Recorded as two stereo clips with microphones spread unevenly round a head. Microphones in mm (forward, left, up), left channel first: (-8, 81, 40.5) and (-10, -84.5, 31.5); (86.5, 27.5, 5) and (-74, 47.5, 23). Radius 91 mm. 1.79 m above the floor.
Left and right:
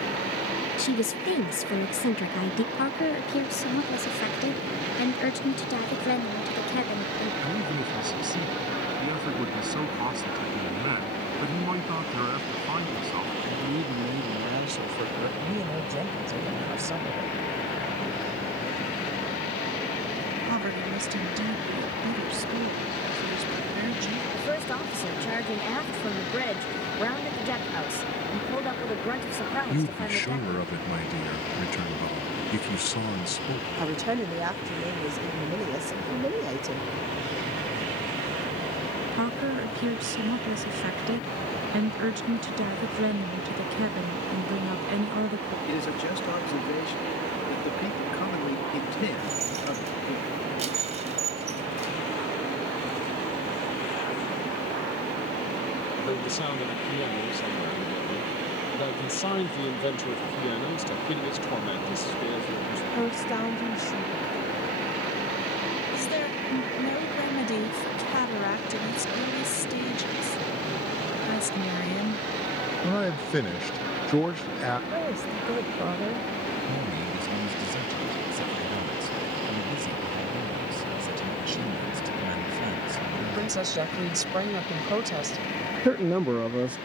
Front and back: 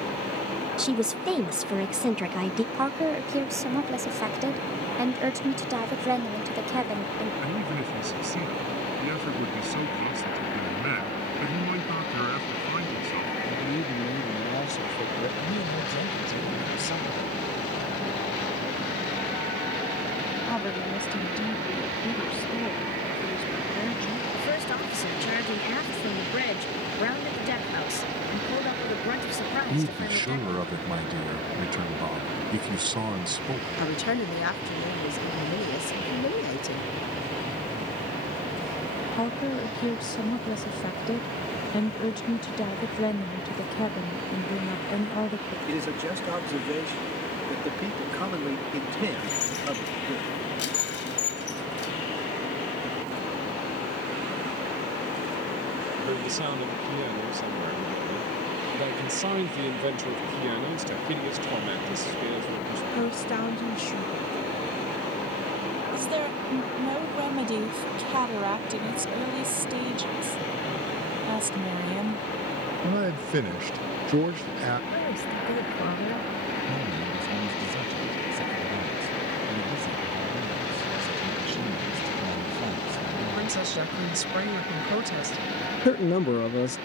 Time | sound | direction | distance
0.8 | a woman speaking | 90° left | ?
2.7 | a woman speaking | 105° left | ?
7.4 | a man speaking | 155° right | ?
13.4 | a man speaking | 60° right | ?
15.4 | a woman speaking | 15° right | ?
20.4 | a woman speaking | 90° right | ?
24.3 | a woman speaking | 10° left | ?
29.7 | a man speaking | 115° left | ?
33.8 | a woman speaking | 20° right | ?
39.1 | a woman speaking | 75° right | ?
45.7 | a man speaking | 100° left | ?
49.2 | dishes clattering | 35° right | ?
56.0 | a man speaking | 145° left | ?
62.9 | a woman speaking | 20° left | ?
65.9 | a woman speaking | 115° left | ?
72.8 | a man speaking | 175° left | ?
74.9 | a woman speaking | 15° right | ?
76.7 | a man speaking | 130° right | ?
83.2 | a woman speaking | 160° right | ?
85.8 | a man speaking | 10° right | ?